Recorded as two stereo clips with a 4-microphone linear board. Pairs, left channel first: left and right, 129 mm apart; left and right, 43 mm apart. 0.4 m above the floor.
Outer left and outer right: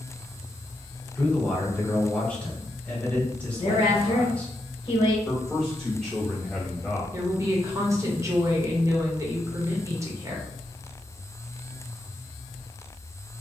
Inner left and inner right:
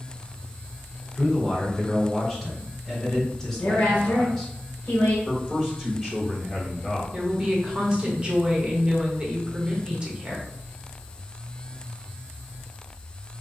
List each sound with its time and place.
1.1 s a man speaking: 10° left (ahead or behind), 1.0 m
3.6 s a woman speaking: 45° left (ahead or behind), 1.0 m
5.2 s a man speaking: 5° left (ahead or behind), 1.1 m
7.1 s a woman speaking: 25° right (ahead or behind), 0.8 m